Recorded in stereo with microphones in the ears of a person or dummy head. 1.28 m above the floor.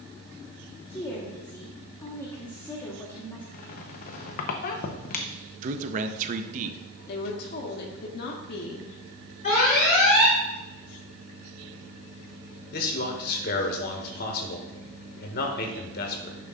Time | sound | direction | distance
0.9 | a woman speaking | 15° left (ahead or behind) | 1.3 m
3.5 | a squeak | 45° left (ahead or behind) | 0.8 m
5.6 | a man speaking | 40° right (ahead or behind) | 0.7 m
7.1 | a woman speaking | 60° left (ahead or behind) | 1.4 m
9.4 | an alarm | 45° left (ahead or behind) | 3.5 m
12.7 | a man speaking | 55° left (ahead or behind) | 1.8 m